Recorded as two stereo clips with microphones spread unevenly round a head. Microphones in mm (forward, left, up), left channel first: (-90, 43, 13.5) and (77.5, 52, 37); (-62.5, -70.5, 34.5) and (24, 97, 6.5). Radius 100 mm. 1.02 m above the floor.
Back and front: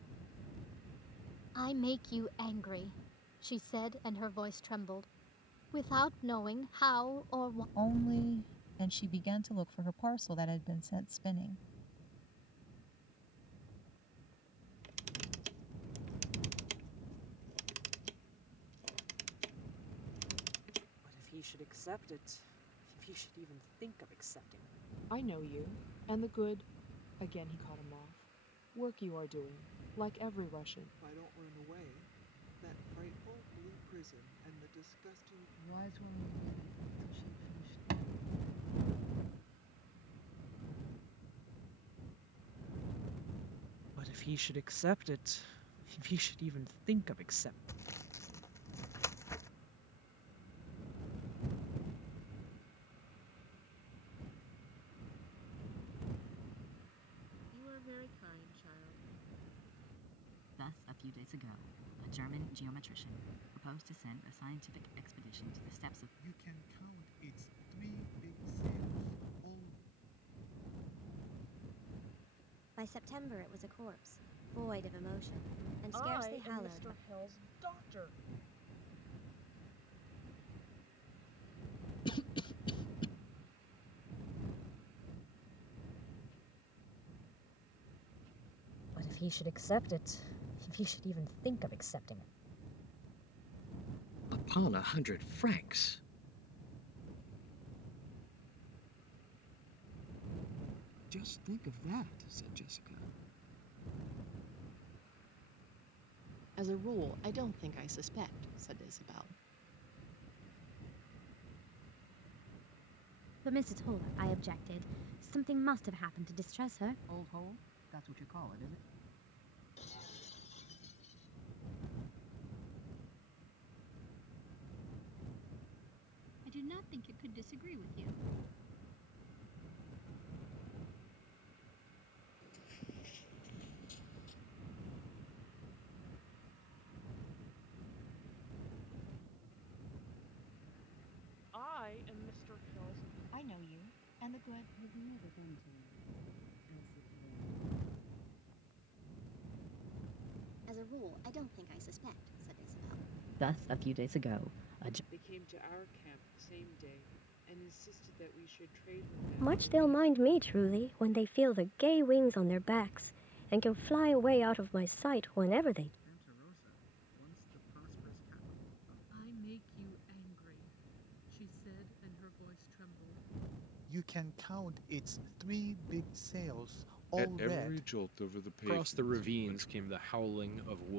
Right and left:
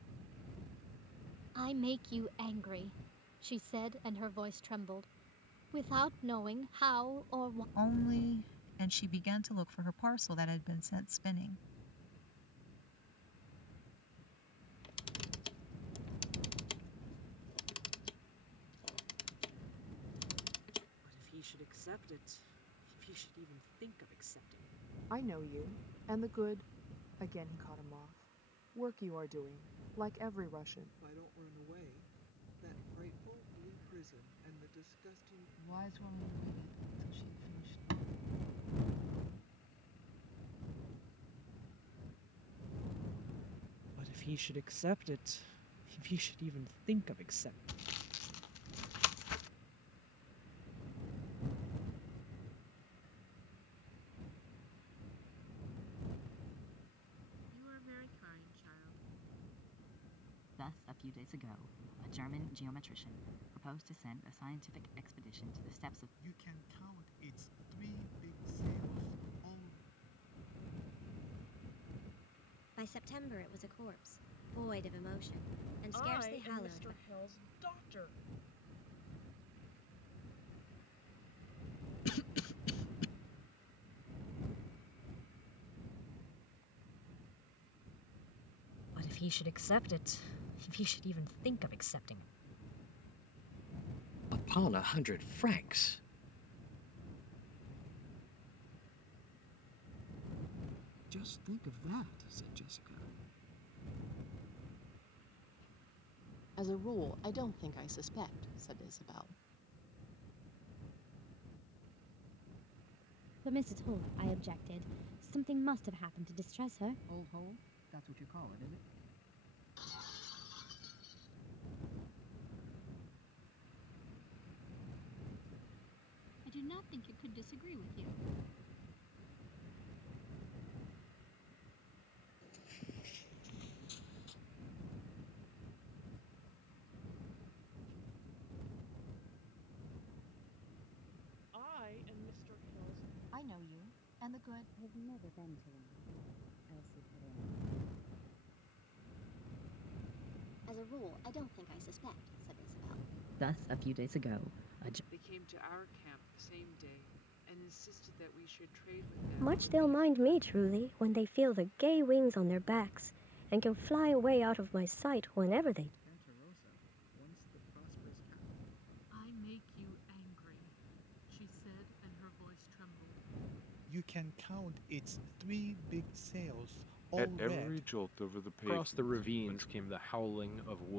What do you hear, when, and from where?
1.6 s a woman speaking: 120° left
7.8 s a woman speaking: 110° right
14.6 s a camera shutter: 50° right
21.0 s a woman speaking: 75° left
25.1 s a woman speaking: 135° left
31.0 s a woman speaking: 25° left
35.6 s a woman speaking: 135° right
37.9 s a thud: 25° left
44.0 s a woman speaking: 15° left
47.7 s sawing: 100° right
57.5 s a woman speaking: 65° left
60.6 s a man speaking: 25° right
66.2 s a man speaking: 135° right
72.8 s a woman speaking: 75° right
75.9 s a woman speaking: 70° right
82.0 s a cough: 115° right
89.0 s a woman speaking: 100° right
94.3 s a man speaking: 165° right
101.1 s a man speaking: 35° left
106.6 s a woman speaking: 45° right
113.5 s a woman speaking: 10° left
117.1 s a woman speaking: 15° left
119.8 s breaking glass: 115° right
126.5 s a woman speaking: 50° right
132.4 s footsteps: 135° right; by 134.4 s 120° right
141.5 s a woman speaking: 105° left
143.3 s a woman speaking: 135° left
144.8 s a woman speaking: 165° left
150.7 s a woman speaking: 45° right
153.4 s a man speaking: 45° left
155.1 s a woman speaking: 125° right
159.4 s a woman speaking: 120° left
166.1 s a man speaking: 165° right
169.1 s a woman speaking: 130° right
173.9 s a man speaking: 70° left
177.2 s a man speaking: 160° left
178.7 s a man speaking: 30° right